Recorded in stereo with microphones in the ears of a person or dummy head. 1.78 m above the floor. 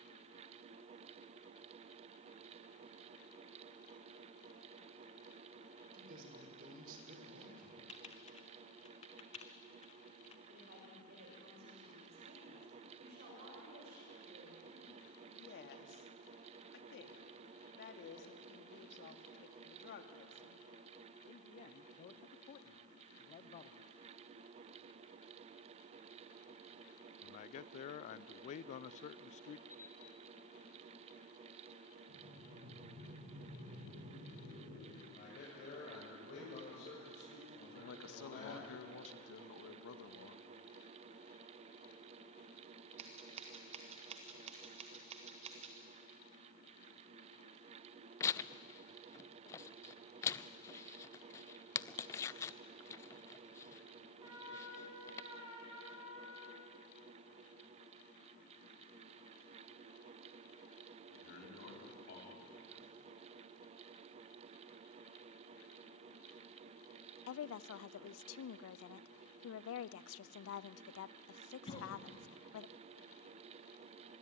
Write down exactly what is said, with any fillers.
Yes, I think that is, it, it leaves off drug mixing. In the end, both are important. Blood both. When I get there, I'm to wait on a certain street. When I get there, I'm to wait on a certain street on I'm like a Sentinel son-in-law here in Avenue. Washington or a brother-in-law. Return north of Auburn. Every vessel has at least two Negroes in it, who were very dexterous in diving to the depth of six fathoms, where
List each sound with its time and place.
5.9 s a man speaking: 45° right (ahead or behind), 6 m
7.9 s typing on a keyboard: 35° left (ahead or behind), 1.1 m
10.5 s a woman speaking: 45° right (ahead or behind), 8 m
15.3 s a woman speaking: 60° left (ahead or behind), 2.5 m
21.3 s a man speaking: 35° left (ahead or behind), 0.8 m
27.2 s a man speaking: 40° left (ahead or behind), 0.6 m
29.7 s a camera shutter: 20° left (ahead or behind), 2 m
32.1 s breathing: 50° right (ahead or behind), 7 m
35.0 s a man speaking: 40° left (ahead or behind), 7.5 m
37.6 s a man speaking: 75° left (ahead or behind), 1.9 m
43.0 s scissors: 30° right (ahead or behind), 0.9 m
48.2 s tearing paper: 15° left (ahead or behind), 0.7 m
54.2 s a trumpet: 25° right (ahead or behind), 7 m
61.1 s a man speaking: 60° left (ahead or behind), 6 m
67.3 s a woman speaking: 80° left, 0.8 m
71.7 s a cough: 30° left (ahead or behind), 3 m